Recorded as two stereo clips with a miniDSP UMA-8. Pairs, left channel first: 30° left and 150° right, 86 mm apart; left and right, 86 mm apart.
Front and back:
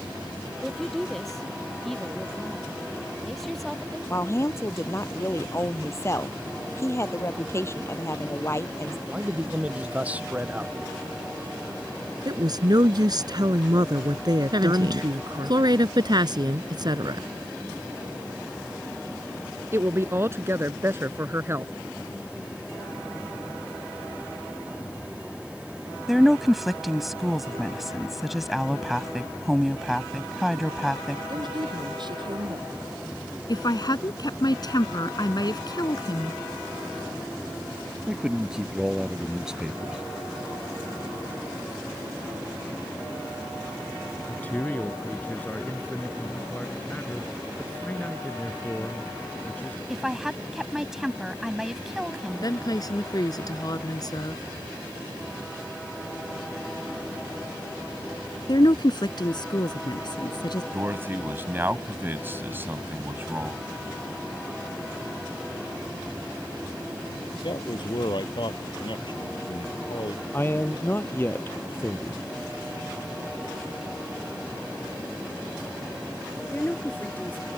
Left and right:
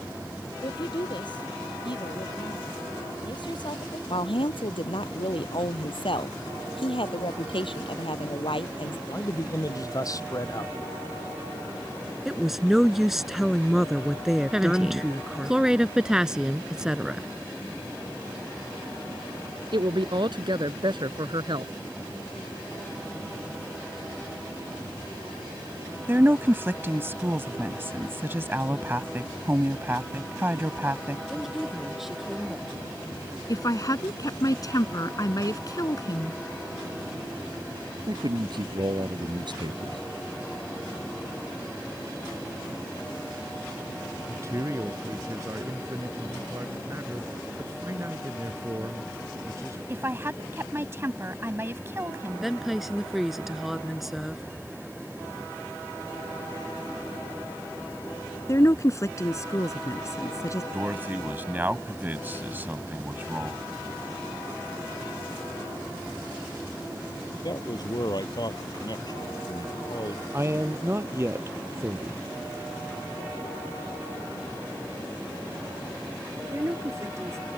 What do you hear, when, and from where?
0.6 s a woman speaking: 120° left
4.1 s a woman speaking: 90° left
9.1 s a man speaking: 140° left
12.2 s a woman speaking: 175° right
14.5 s a woman speaking: 170° right
19.7 s a woman speaking: 95° right
26.1 s a woman speaking: 65° right
31.3 s a woman speaking: 175° right
33.5 s a woman speaking: 55° left
38.1 s a man speaking: 65° right
44.3 s a man speaking: 35° right
49.9 s a woman speaking: 70° right
52.4 s a woman speaking: 5° right
58.5 s a woman speaking: 40° left
60.7 s a man speaking: 125° right
67.4 s a man speaking: 55° left
70.3 s a man speaking: 30° right
76.5 s a woman speaking: 35° right